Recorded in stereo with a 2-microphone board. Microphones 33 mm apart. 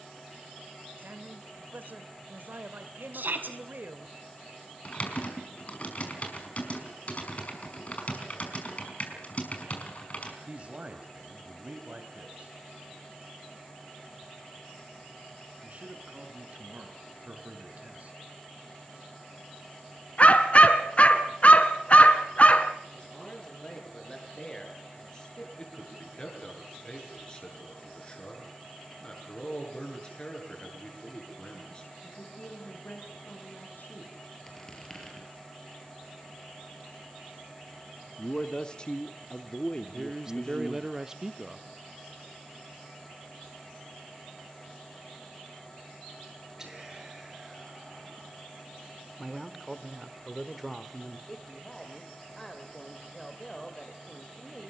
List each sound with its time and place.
1.0 s a man speaking: 60° right (ahead or behind), 1.9 m
3.1 s a shout: 65° right (ahead or behind), 4.5 m
4.8 s typing on a keyboard: 40° left (ahead or behind), 5.5 m
10.5 s a man speaking: 35° right (ahead or behind), 3 m
15.6 s a man speaking: 40° right (ahead or behind), 6 m
20.2 s a dog barking: 40° left (ahead or behind), 1.7 m
22.9 s a man speaking: 25° left (ahead or behind), 7 m
25.6 s a man speaking: 25° left (ahead or behind), 8.5 m
32.0 s a woman speaking: 65° left (ahead or behind), 8.5 m
34.4 s a squeak: 15° left (ahead or behind), 7 m
38.2 s a man speaking: 25° left (ahead or behind), 1.1 m
39.9 s a man speaking: 15° right (ahead or behind), 0.7 m
46.6 s whispering: 15° right (ahead or behind), 7.5 m
49.2 s a man speaking: centre (ahead or behind), 2 m
51.3 s a woman speaking: 15° left (ahead or behind), 2.5 m